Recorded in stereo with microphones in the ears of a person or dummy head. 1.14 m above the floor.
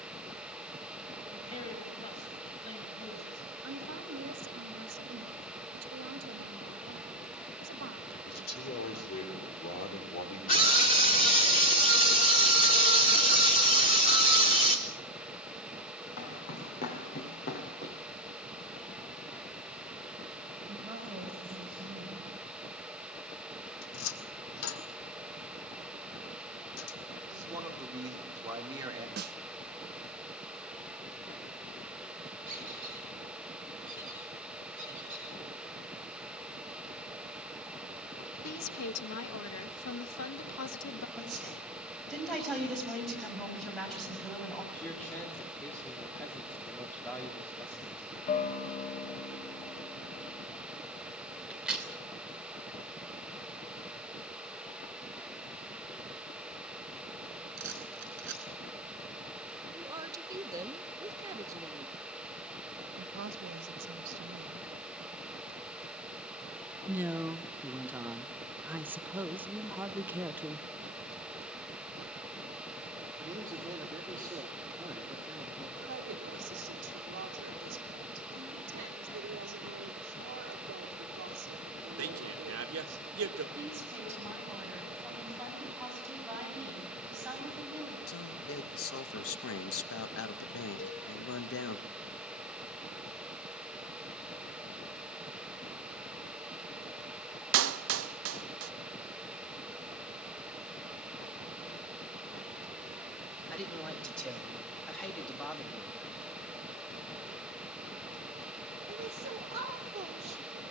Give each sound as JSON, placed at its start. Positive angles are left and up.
{"t": 1.3, "sound": "a man speaking", "side_deg": 30, "distance_m": 6.5}
{"t": 3.6, "sound": "a woman speaking", "side_deg": -85, "distance_m": 2.0}
{"t": 8.1, "sound": "a man speaking", "side_deg": 50, "distance_m": 3.5}
{"t": 10.5, "sound": "a scream", "side_deg": 40, "distance_m": 4.0}
{"t": 16.2, "sound": "footsteps", "side_deg": 60, "distance_m": 4.0}
{"t": 20.7, "sound": "a woman speaking", "side_deg": -25, "distance_m": 7.0}
{"t": 23.8, "sound": "a cupboard door", "side_deg": 80, "distance_m": 1.4}
{"t": 27.3, "sound": "a man speaking", "side_deg": -20, "distance_m": 2.5}
{"t": 29.2, "sound": "a snare drum", "side_deg": -50, "distance_m": 0.8}
{"t": 32.5, "sound": "a squeak", "side_deg": 25, "distance_m": 6.0}
{"t": 38.4, "sound": "a woman speaking", "side_deg": 80, "distance_m": 1.4}
{"t": 41.2, "sound": "a woman speaking", "side_deg": 0, "distance_m": 6.5}
{"t": 44.7, "sound": "a man speaking", "side_deg": 10, "distance_m": 2.5}
{"t": 48.3, "sound": "a guitar", "side_deg": 40, "distance_m": 2.0}
{"t": 51.5, "sound": "a crack", "side_deg": -5, "distance_m": 3.0}
{"t": 57.6, "sound": "a rattle", "side_deg": -65, "distance_m": 5.0}
{"t": 59.7, "sound": "a woman speaking", "side_deg": -20, "distance_m": 0.8}
{"t": 63.0, "sound": "a woman speaking", "side_deg": -65, "distance_m": 0.8}
{"t": 66.9, "sound": "a man speaking", "side_deg": -15, "distance_m": 0.7}
{"t": 73.2, "sound": "a man speaking", "side_deg": -20, "distance_m": 1.8}
{"t": 75.8, "sound": "a woman speaking", "side_deg": -60, "distance_m": 3.0}
{"t": 82.0, "sound": "a man speaking", "side_deg": -75, "distance_m": 1.4}
{"t": 83.5, "sound": "a woman speaking", "side_deg": -10, "distance_m": 8.0}
{"t": 88.1, "sound": "a man speaking", "side_deg": 65, "distance_m": 1.4}
{"t": 90.8, "sound": "a cowbell", "side_deg": 60, "distance_m": 6.5}
{"t": 97.5, "sound": "a clap", "side_deg": -70, "distance_m": 0.9}
{"t": 103.5, "sound": "a man speaking", "side_deg": 5, "distance_m": 2.0}
{"t": 108.9, "sound": "a woman speaking", "side_deg": -30, "distance_m": 4.0}